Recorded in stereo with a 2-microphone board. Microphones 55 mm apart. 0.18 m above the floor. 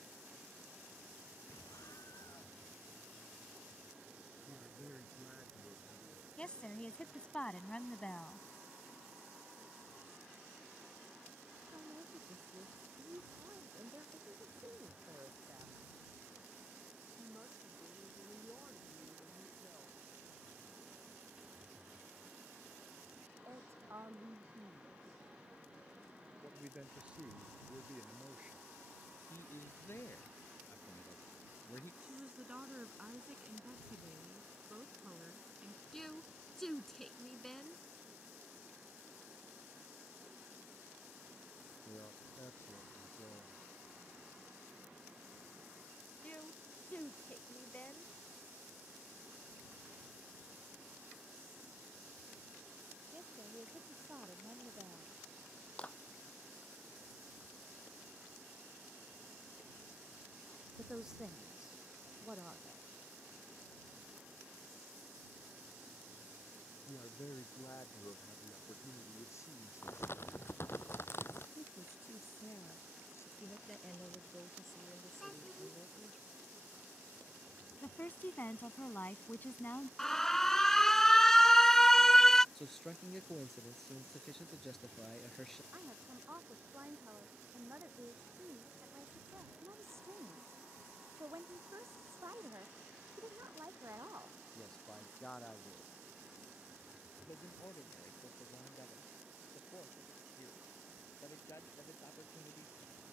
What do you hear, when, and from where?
1.5 s an explosion: 80° left
4.5 s a man speaking: 5° right (ahead or behind)
6.4 s a woman speaking: 20° left (ahead or behind)
11.7 s a woman speaking: 45° right (ahead or behind)
17.2 s a woman speaking: 15° right (ahead or behind)
23.5 s a woman speaking: 50° right (ahead or behind)
26.4 s a man speaking: 20° right (ahead or behind)
29.3 s a man speaking: 50° left (ahead or behind)
32.0 s a woman speaking: 20° right (ahead or behind)
35.9 s a woman speaking: 5° left (ahead or behind)
41.9 s a man speaking: 60° left (ahead or behind)
46.2 s a woman speaking: 25° left (ahead or behind)
53.1 s a woman speaking: 25° right (ahead or behind)
55.8 s a clap: 20° left (ahead or behind)
60.8 s a woman speaking: 10° right (ahead or behind)
66.9 s a man speaking: 60° left (ahead or behind)
69.8 s crumpling: 45° left (ahead or behind)
71.5 s a woman speaking: 55° left (ahead or behind)
73.4 s a woman speaking: 5° left (ahead or behind)
75.2 s a child speaking: 5° left (ahead or behind)
77.8 s a woman speaking: 35° left (ahead or behind)
80.0 s an alarm: 5° left (ahead or behind)
82.5 s a man speaking: 5° left (ahead or behind)
85.7 s a woman speaking: 35° right (ahead or behind)
89.6 s a woman speaking: 55° right (ahead or behind)
94.5 s a man speaking: 10° left (ahead or behind)
97.2 s a man speaking: 55° left (ahead or behind)